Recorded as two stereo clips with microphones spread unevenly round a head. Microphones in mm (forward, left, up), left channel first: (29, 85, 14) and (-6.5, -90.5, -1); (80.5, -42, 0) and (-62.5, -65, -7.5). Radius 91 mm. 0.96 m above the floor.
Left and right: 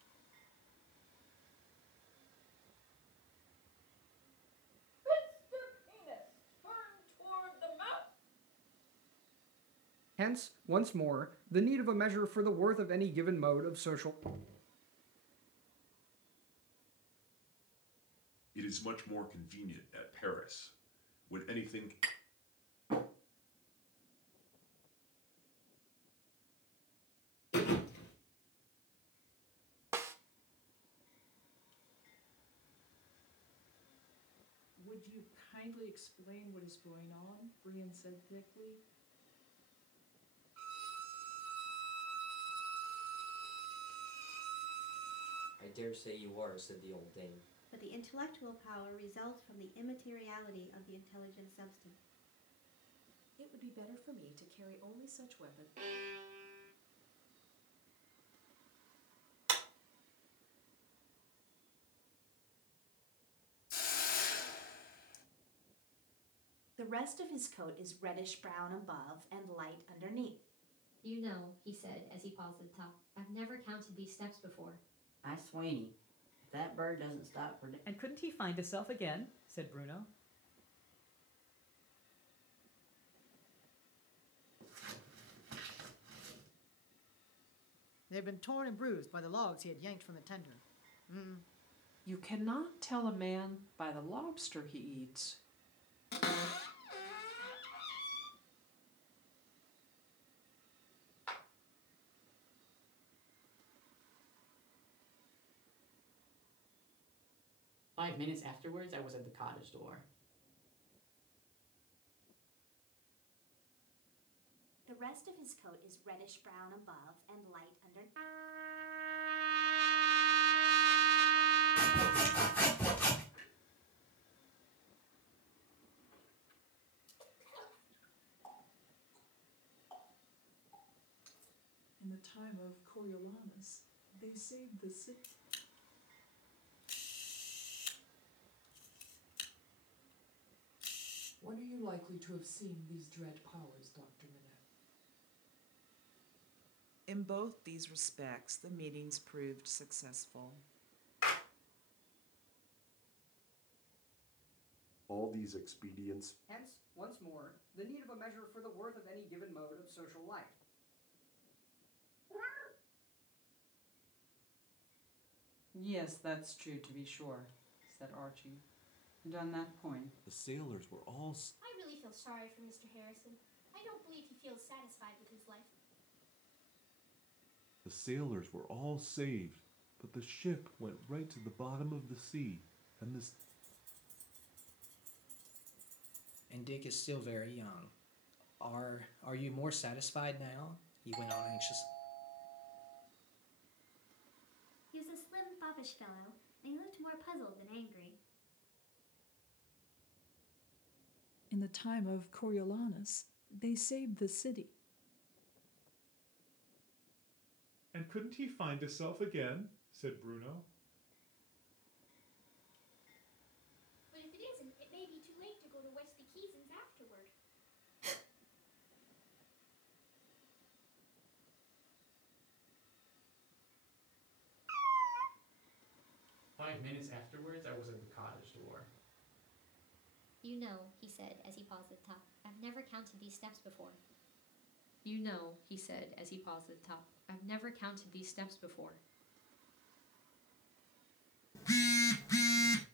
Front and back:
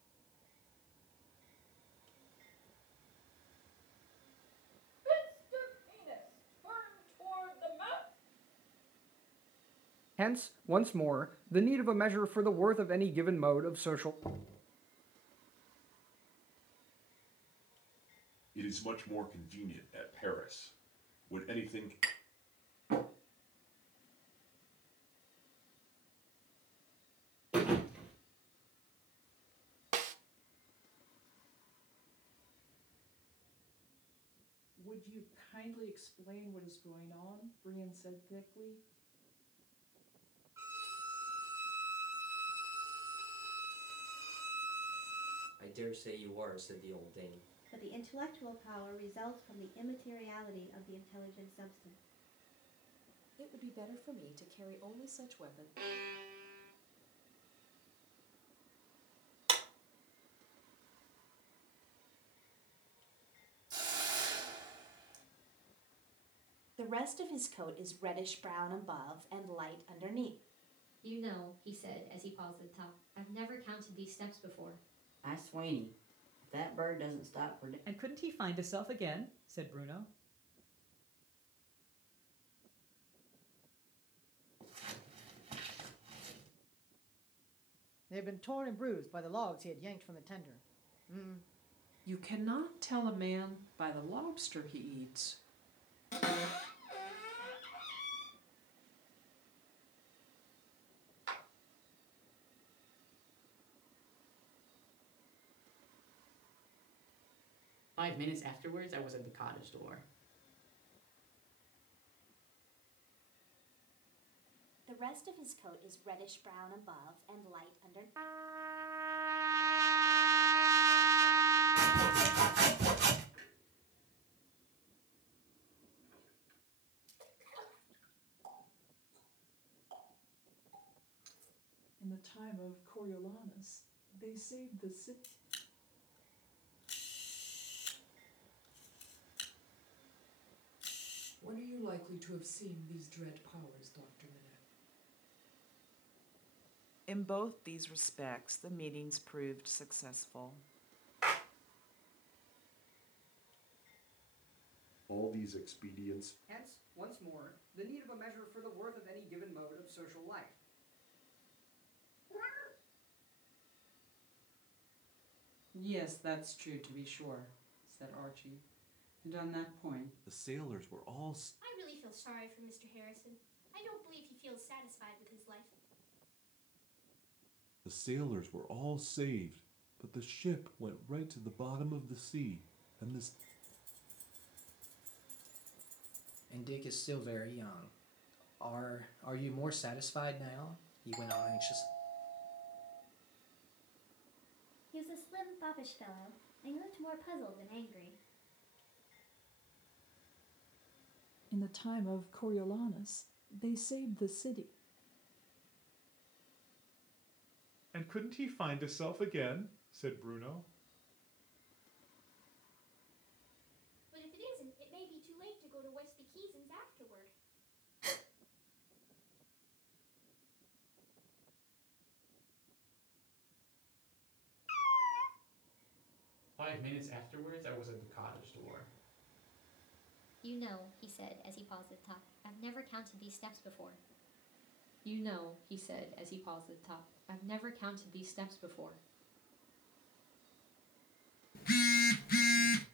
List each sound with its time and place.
5.0 s a shout: 175° right, 2.5 m; by 8.1 s 65° left, 2.0 m
10.2 s a man speaking: 95° right, 0.6 m
14.2 s knocking: 60° right, 1.2 m
18.6 s a man speaking: 65° left, 1.8 m
22.0 s tapping: 165° right, 4 m
27.5 s a thud: 105° left, 2 m
29.9 s a snare drum: 175° right, 0.7 m
34.8 s a woman speaking: 70° left, 2 m
40.6 s a violin: 100° right, 1.7 m
45.6 s a man speaking: 145° left, 3 m
47.7 s a woman speaking: 75° left, 2 m
53.4 s a woman speaking: 110° right, 2 m
55.8 s a violin: 155° right, 1.3 m
59.5 s a clap: 125° right, 3 m
63.7 s a hiss: 120° left, 0.8 m
66.8 s a woman speaking: 125° right, 2 m
71.0 s a woman speaking: 165° right, 3 m
75.2 s a man speaking: 140° right, 3.5 m
77.9 s a man speaking: 155° left, 0.8 m
84.6 s scissors: 130° right, 3 m
88.1 s a man speaking: 95° left, 0.6 m
92.1 s a woman speaking: 165° left, 1.5 m
96.1 s a cupboard door: 55° left, 1.2 m
101.3 s a clap: 160° left, 3 m
108.0 s a man speaking: 160° right, 2 m
114.9 s a woman speaking: 115° right, 2.0 m
118.2 s a trumpet: 105° right, 0.7 m
121.8 s sawing: 160° left, 2.5 m
123.3 s a clunk: 150° left, 4.5 m
127.1 s a splash: 145° left, 4 m
128.4 s a running tap: 160° left, 5.5 m
132.0 s a woman speaking: 80° left, 2.5 m
135.2 s a camera shutter: 35° left, 1.6 m
141.4 s a woman speaking: 165° right, 4 m
147.1 s a woman speaking: 75° right, 0.8 m
151.2 s a clap: 100° left, 3 m
155.1 s a man speaking: 5° left, 1.2 m
156.5 s a man speaking: 150° left, 2.5 m
162.3 s a cat meowing: 15° right, 1.2 m
165.7 s a woman speaking: 175° left, 2.5 m
170.3 s a man speaking: 110° left, 0.8 m
171.6 s a woman speaking: 170° right, 4 m
177.8 s a man speaking: 175° right, 0.6 m
183.4 s keys jangling: 155° right, 3 m
186.5 s a man speaking: 50° left, 0.9 m
191.1 s a doorbell: 155° right, 5.5 m
194.9 s a woman speaking: 75° left, 1.7 m
201.5 s a woman speaking: 65° left, 0.5 m
207.9 s a man speaking: 90° right, 0.9 m
214.1 s a woman speaking: 125° left, 3 m
218.0 s a gasp: 155° right, 1.9 m
224.7 s a cat meowing: 25° right, 0.8 m
226.6 s a man speaking: 145° right, 4 m
230.4 s a woman speaking: 45° right, 1.4 m
235.1 s a woman speaking: 120° left, 1.1 m
241.6 s a phone buzzing: 5° left, 1.0 m